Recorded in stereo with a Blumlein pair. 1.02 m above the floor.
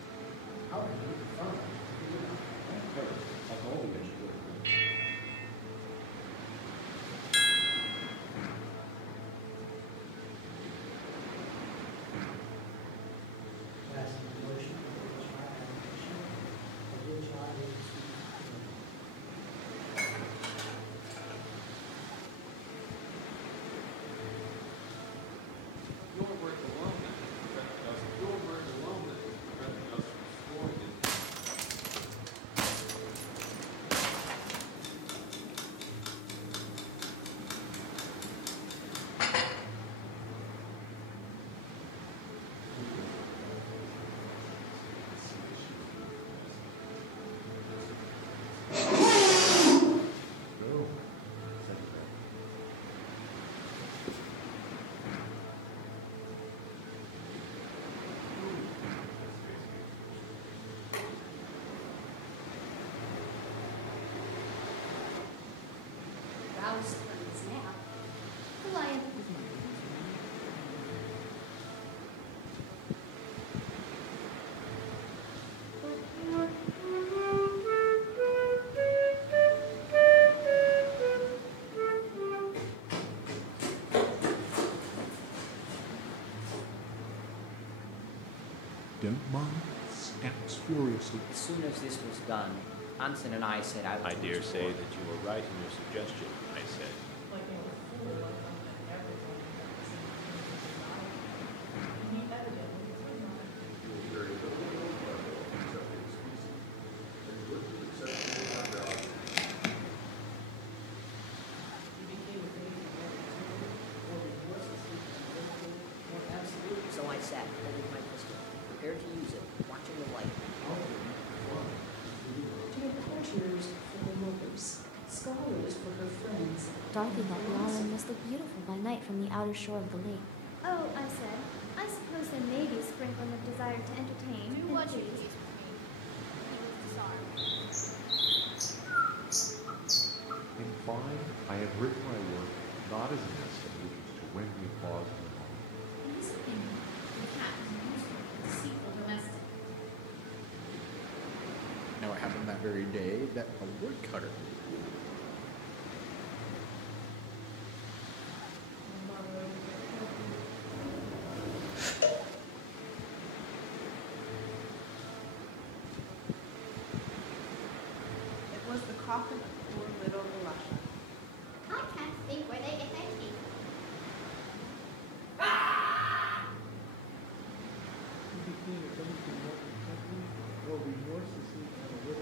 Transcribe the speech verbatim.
他肯定是方法是这样，对，他跟我也是对。That's an emotion. We'll try animation. We'll try it. Your work alone that is preventing us. Your work alone that is preventing us from scoring it. Roused from his nap, the lion was moving. Don't mind. Snaps furiously. As soon as this was done, Hansen and I set out. I dare say that you were right in your suggestion, I said. Like a fool, like something everything he evidently did not. There is a little level of accepting species, and good to accept our value. He became a baby or divorce a sleep or absolute. So I sat, holding my pistol, prepared to use it, watching the light. Pleasures for the lovers, scholars for her friends. Dorothy thought the island must look beautiful by night from the outer shore of the lake. Oh, I said, I suppose there may be a sprinkling of desire to entertain. Do what you please with me. He was disarmed. In fine, I have written my work not as an essay which is to win the applause of the moment. In his opinion, the cat is a useful, deceitful domestic. Now it happened that very day that a woodcutter. It was the coffin of poor little Elisha. I can't think where they get their teeth. Ah! He became a more protective, more remorselessly analytical.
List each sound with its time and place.
0.7 s a man speaking: 20° left, 5 m; by 2.8 s 30° left, 4 m
2.9 s a man speaking: 15° right, 2.5 m
4.6 s a bell: 70° right, 1.2 m
7.3 s a chime: 15° left, 0.9 m
13.8 s a man speaking: 15° right, 3 m
19.8 s dishes clattering: 5° left, 3.5 m
26.1 s a man speaking: 45° right, 1.6 m
28.1 s a man speaking: straight ahead, 3 m
31.0 s breaking glass: 25° right, 0.9 m
34.8 s ticking: 20° left, 2 m
39.2 s dishes clattering: 45° left, 1.1 m
42.7 s a man speaking: 60° right, 3.5 m
48.7 s a scream: 10° left, 2.5 m
50.6 s a man speaking: 60° right, 0.7 m
54.1 s writing: 5° right, 1.1 m
58.3 s a man speaking: 65° left, 4.5 m
60.9 s boiling: 70° left, 2.5 m
66.5 s a woman speaking: 30° right, 2.5 m
69.1 s a man speaking: 45° left, 1.0 m
75.8 s a flute: 30° right, 1.4 m
82.5 s running footsteps: 55° left, 3.5 m
89.0 s a man speaking: 10° right, 0.6 m
91.3 s a man speaking: 30° left, 1.2 m
94.0 s a man speaking: 10° left, 0.8 m
97.3 s a woman speaking: 40° right, 4 m
103.8 s a man speaking: 5° left, 4.5 m
108.1 s a squeak: 25° left, 1.0 m
112.0 s a man speaking: 30° left, 3 m
116.9 s a man speaking: 20° left, 1.4 m
120.6 s a man speaking: 30° left, 2.5 m
122.7 s a woman speaking: 5° right, 3 m
126.9 s a woman speaking: 10° left, 0.7 m
130.6 s a woman speaking: 35° left, 1.2 m
134.4 s a woman speaking: 65° right, 0.7 m
137.4 s a bird: 5° left, 1.4 m
140.6 s a man speaking: 15° right, 0.9 m
146.0 s a woman speaking: 50° left, 2.5 m
152.0 s a man speaking: 15° right, 0.8 m
154.6 s a whoosh: 40° right, 1.4 m
158.9 s a woman speaking: 5° left, 4.5 m
160.7 s breathing: 5° left, 1.5 m
162.0 s a cowbell: 70° left, 0.5 m
168.5 s a woman speaking: 20° right, 1.8 m
171.7 s a woman speaking: 5° left, 3 m
175.4 s a scream: 20° right, 3 m
178.3 s a man speaking: 10° left, 1.0 m